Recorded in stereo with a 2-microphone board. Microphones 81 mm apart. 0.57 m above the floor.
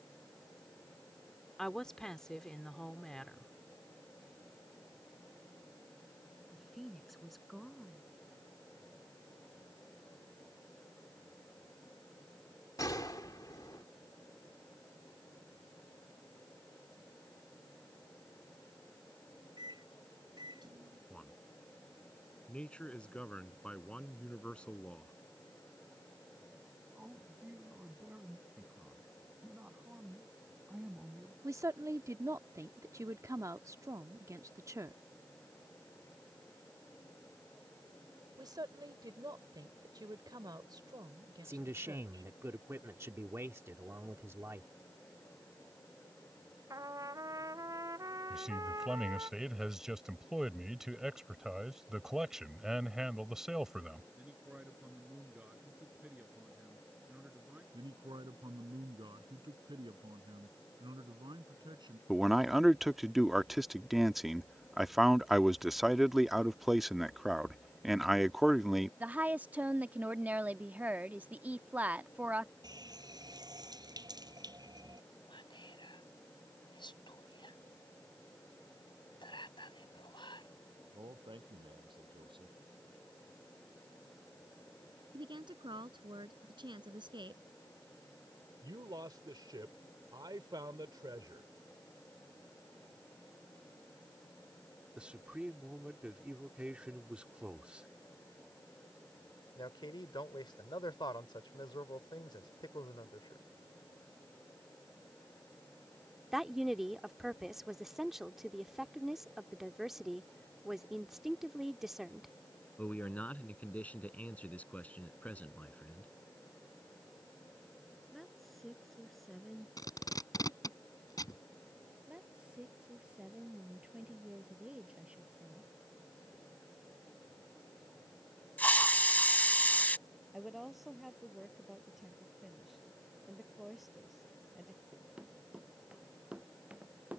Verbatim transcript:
I was passive in the whole matter. The phoenix was gone. One. Nature is governed by one universal law. Oh, you are daring Peacock. Do not harm me. I am only... We certainly did not think that you would come out strong against the church. We certainly did not think that you would come out strong against the church. It seemed a shame that good equipment should be wasted along with his life. You see, the Fleming estate has just employed me to expertise the collection and handle the sale for them. Then he cried upon the moon god, who took pity upon him. In order divine... Then he cried upon the moon god, who took pity upon him. In order divine protection... But when I undertook to do artistic dancing, I found I was decidedly out of place in that crowd, and I accordingly... The highest tone that can ordinarily be heard is the E flat for a... Oh, thank you, ma'am, said Joseph. He began to crawl toward the chance of escape. You lost the ship. I found the treasure. The supreme moment of evocation was close. Now, Katie, don't waste another thought on such miserable things as pickles and undershirt. That unity of purpose was essential to the effectiveness of the diversity was instinctively discerned. But we are not in a condition to answer this question at present, my friend. That's six or seven. That's six or seven and twenty years of age, I should say. I would also have the work about the temple finished, and the cloisters, and a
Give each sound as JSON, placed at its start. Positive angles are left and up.
{"t": 1.6, "sound": "a woman speaking", "side_deg": 5}
{"t": 6.5, "sound": "a woman speaking", "side_deg": 0}
{"t": 12.8, "sound": "a gunshot", "side_deg": 50}
{"t": 19.6, "sound": "a microwave", "side_deg": -65}
{"t": 21.1, "sound": "a man speaking", "side_deg": 15}
{"t": 26.9, "sound": "a man speaking", "side_deg": -20}
{"t": 31.4, "sound": "a woman speaking", "side_deg": -40}
{"t": 38.4, "sound": "a woman speaking", "side_deg": -60}
{"t": 41.4, "sound": "a man speaking", "side_deg": -35}
{"t": 46.7, "sound": "a trumpet", "side_deg": -45}
{"t": 48.3, "sound": "a man speaking", "side_deg": -5}
{"t": 54.2, "sound": "a man speaking", "side_deg": -15}
{"t": 57.7, "sound": "a man speaking", "side_deg": -70}
{"t": 62.1, "sound": "a man speaking", "side_deg": 0}
{"t": 69.0, "sound": "a woman speaking", "side_deg": -20}
{"t": 72.6, "sound": "a running tap", "side_deg": -55}
{"t": 75.3, "sound": "whispering", "side_deg": 75}
{"t": 80.9, "sound": "a man speaking", "side_deg": -85}
{"t": 85.1, "sound": "a woman speaking", "side_deg": -70}
{"t": 88.6, "sound": "a man speaking", "side_deg": -60}
{"t": 95.0, "sound": "a man speaking", "side_deg": -15}
{"t": 99.6, "sound": "a man speaking", "side_deg": 70}
{"t": 106.3, "sound": "a woman speaking", "side_deg": -5}
{"t": 112.8, "sound": "a man speaking", "side_deg": 20}
{"t": 118.1, "sound": "a woman speaking", "side_deg": 0}
{"t": 119.8, "sound": "tape being pulled", "side_deg": 50}
{"t": 122.1, "sound": "a woman speaking", "side_deg": -15}
{"t": 128.6, "sound": "a hiss", "side_deg": 20}
{"t": 130.3, "sound": "a woman speaking", "side_deg": 0}
{"t": 134.9, "sound": "running footsteps", "side_deg": -15}